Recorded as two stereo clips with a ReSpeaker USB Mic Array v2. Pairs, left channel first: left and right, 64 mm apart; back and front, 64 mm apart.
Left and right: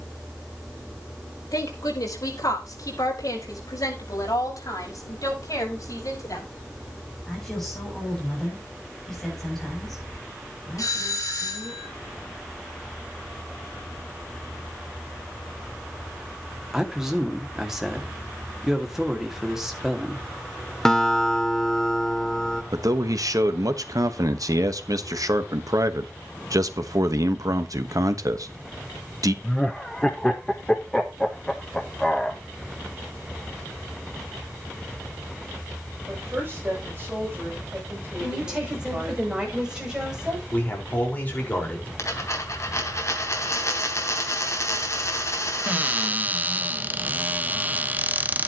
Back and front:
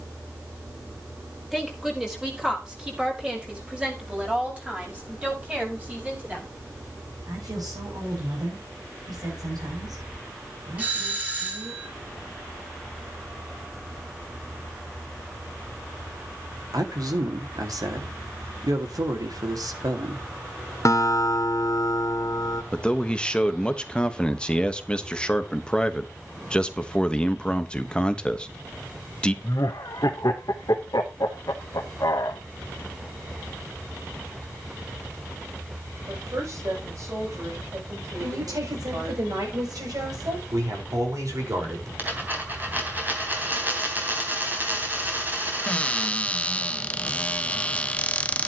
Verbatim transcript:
Thank goodness we cops keep our pantries presentable at all times and don't care who sees into them. I feel so old, Mother, he said sometimes. I feel I presume, I said, you have authority for this spelling. But though he showed much confidence, he asked Mister Sharp in private, just before the impromptu contest. Do, The first step in soldiering has been taken. Can you take us in for the night, Mister Joseph? We have always regarded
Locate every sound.
1.5 s a woman speaking: 85° left, 4 m; by 6.5 s 65° left, 7 m
7.3 s a woman speaking: 5° left, 8 m
10.8 s a doorbell: 70° left, 5 m
16.7 s a man speaking: 5° right, 2.5 m
20.9 s a guitar: 170° left, 1.5 m
22.7 s a man speaking: 105° right, 1.3 m
29.4 s laughter: 170° left, 1.2 m
36.1 s a woman speaking: 35° right, 8 m
38.2 s a woman speaking: 15° right, 7.5 m
40.5 s a man speaking: 25° left, 5 m
42.0 s a dropped coin: 60° left, 3 m
45.7 s a cupboard door: 125° right, 0.5 m